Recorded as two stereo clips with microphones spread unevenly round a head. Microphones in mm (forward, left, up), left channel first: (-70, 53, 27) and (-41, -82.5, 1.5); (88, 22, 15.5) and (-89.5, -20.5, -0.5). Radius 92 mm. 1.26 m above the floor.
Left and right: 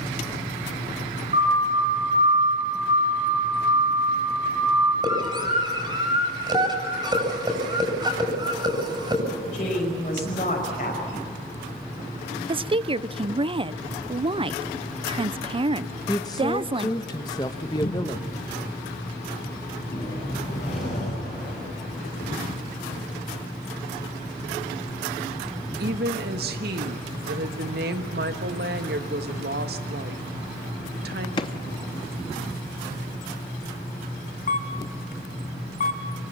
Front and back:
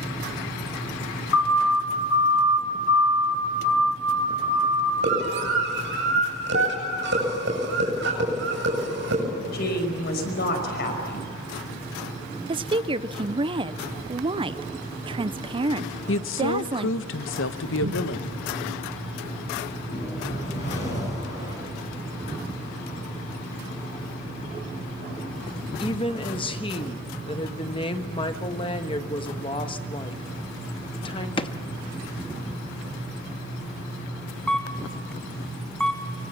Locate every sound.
1.3 s a siren: 15° right, 3.5 m; by 4.9 s straight ahead, 6 m
5.0 s a scream: 135° right, 8 m
9.4 s a woman speaking: 50° left, 5.5 m
12.5 s a woman speaking: 110° right, 0.6 m
16.1 s a woman speaking: 35° left, 0.8 m
17.8 s a cupboard door: 150° left, 5 m
19.9 s a whoosh: 40° left, 9.5 m
25.8 s a woman speaking: 50° right, 1.3 m
31.4 s a drawer: 60° left, 0.8 m
34.5 s a camera shutter: 95° left, 2.5 m